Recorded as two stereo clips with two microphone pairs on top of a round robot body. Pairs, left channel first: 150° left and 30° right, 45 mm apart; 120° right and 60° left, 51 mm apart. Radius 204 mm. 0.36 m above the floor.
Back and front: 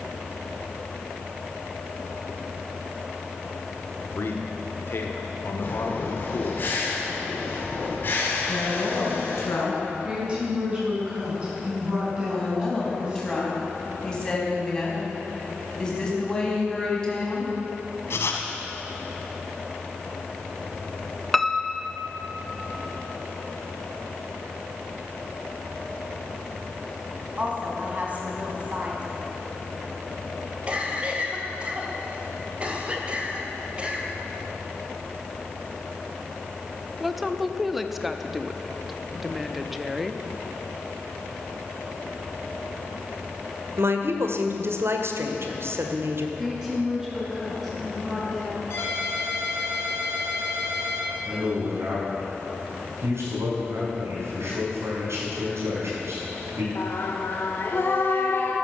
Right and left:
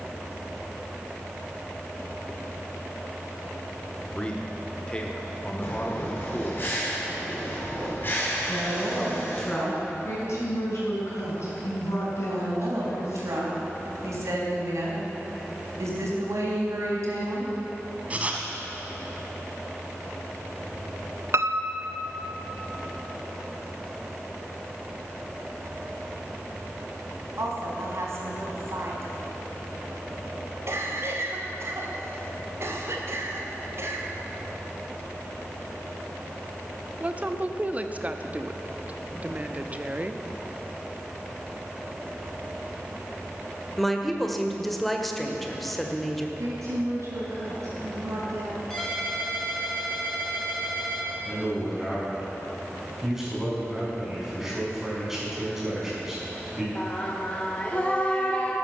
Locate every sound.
4.1 s a man speaking: 175° left, 1.6 m
5.6 s breathing: 165° right, 5 m
8.5 s a woman speaking: 170° left, 5.5 m
10.0 s a woman speaking: 95° right, 5.5 m
12.3 s a woman speaking: 80° left, 5 m
18.1 s writing: 125° left, 1.5 m
21.3 s a piano: 60° left, 0.9 m
27.4 s a woman speaking: 30° left, 3.5 m
30.7 s a cough: 30° left, 3 m
37.0 s a woman speaking: 45° left, 1.1 m
43.8 s a woman speaking: 35° right, 1.9 m
46.4 s a woman speaking: 50° left, 5.5 m
48.7 s a ringtone: 160° left, 4 m
51.2 s a man speaking: 25° right, 6 m
56.8 s singing: straight behind, 2.5 m